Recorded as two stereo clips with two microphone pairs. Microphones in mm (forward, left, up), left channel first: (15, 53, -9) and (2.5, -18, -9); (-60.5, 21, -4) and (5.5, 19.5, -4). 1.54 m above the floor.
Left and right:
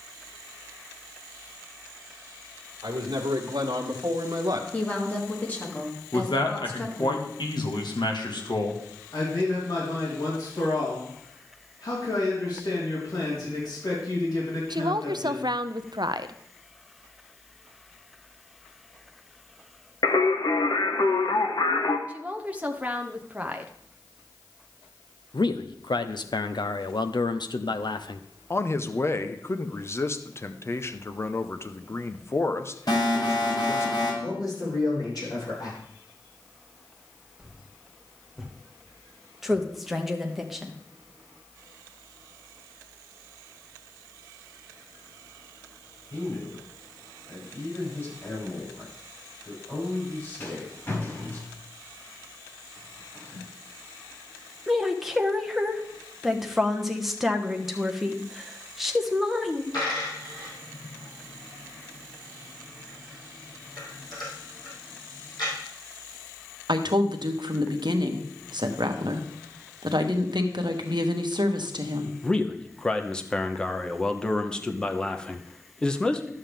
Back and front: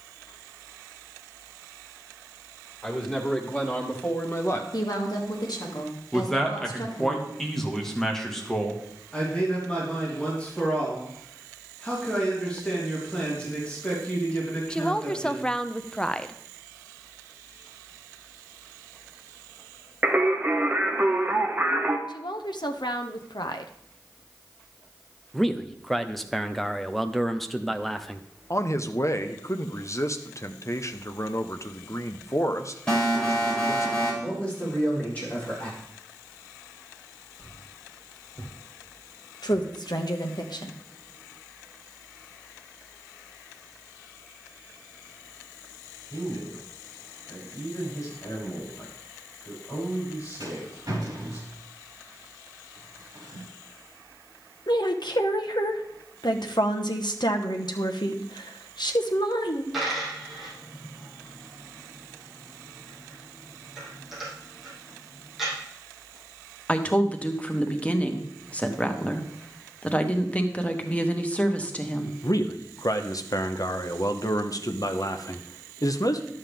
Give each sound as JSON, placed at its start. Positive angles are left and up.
{"t": 2.8, "sound": "a man speaking", "azimuth_deg": -110, "distance_m": 1.7}
{"t": 4.7, "sound": "a woman speaking", "azimuth_deg": 150, "distance_m": 2.0}
{"t": 6.1, "sound": "a man speaking", "azimuth_deg": 95, "distance_m": 1.6}
{"t": 9.1, "sound": "a man speaking", "azimuth_deg": 105, "distance_m": 3.0}
{"t": 14.7, "sound": "a woman speaking", "azimuth_deg": -110, "distance_m": 0.5}
{"t": 20.0, "sound": "singing", "azimuth_deg": 65, "distance_m": 0.9}
{"t": 22.1, "sound": "a woman speaking", "azimuth_deg": -170, "distance_m": 0.7}
{"t": 25.3, "sound": "a man speaking", "azimuth_deg": 95, "distance_m": 0.7}
{"t": 28.5, "sound": "a man speaking", "azimuth_deg": 130, "distance_m": 0.7}
{"t": 32.9, "sound": "an alarm", "azimuth_deg": 100, "distance_m": 6.5}
{"t": 34.2, "sound": "a man speaking", "azimuth_deg": 110, "distance_m": 5.0}
{"t": 37.4, "sound": "a whoosh", "azimuth_deg": 175, "distance_m": 2.0}
{"t": 39.4, "sound": "a woman speaking", "azimuth_deg": 170, "distance_m": 1.3}
{"t": 46.1, "sound": "a man speaking", "azimuth_deg": 135, "distance_m": 6.5}
{"t": 50.4, "sound": "a rattle", "azimuth_deg": 25, "distance_m": 4.5}
{"t": 54.7, "sound": "a woman speaking", "azimuth_deg": 175, "distance_m": 1.1}
{"t": 59.7, "sound": "a dropped coin", "azimuth_deg": 85, "distance_m": 4.0}
{"t": 66.7, "sound": "a woman speaking", "azimuth_deg": -110, "distance_m": 1.1}
{"t": 72.2, "sound": "a man speaking", "azimuth_deg": 155, "distance_m": 0.8}